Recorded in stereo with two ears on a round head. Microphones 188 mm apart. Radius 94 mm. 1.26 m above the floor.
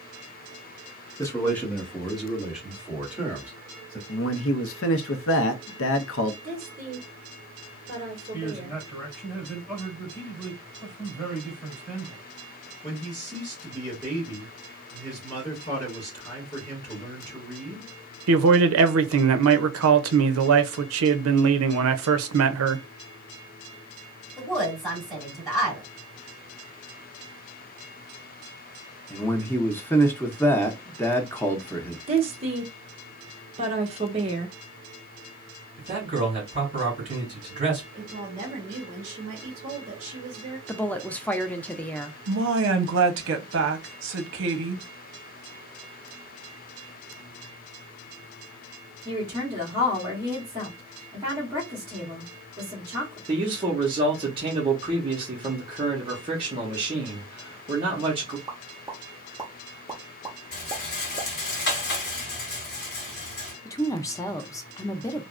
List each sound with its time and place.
1.2 s a man speaking: 15° left (ahead or behind), 0.7 m; by 4.0 s 10° right (ahead or behind), 2 m
4.1 s a man speaking: 65° left (ahead or behind), 0.5 m
6.4 s a woman speaking: 40° right (ahead or behind), 1.9 m
8.3 s a man speaking: 5° right (ahead or behind), 2 m
12.8 s a man speaking: 10° left (ahead or behind), 1.9 m
18.3 s a man speaking: 70° right (ahead or behind), 0.6 m
24.4 s a woman speaking: centre (ahead or behind), 2 m
29.1 s a man speaking: 10° left (ahead or behind), 0.6 m
32.1 s a woman speaking: 30° right (ahead or behind), 0.8 m
35.8 s a man speaking: 35° right (ahead or behind), 2 m
37.9 s a woman speaking: 35° right (ahead or behind), 1.0 m
40.7 s a woman speaking: 5° left (ahead or behind), 0.5 m
42.3 s a woman speaking: 65° right (ahead or behind), 0.8 m
49.0 s a woman speaking: 15° right (ahead or behind), 1.5 m
53.3 s a man speaking: 25° right (ahead or behind), 0.8 m
58.5 s a pop: 15° right (ahead or behind), 0.8 m
60.5 s a rattle: 55° left (ahead or behind), 1.3 m
63.6 s a woman speaking: 15° left (ahead or behind), 0.5 m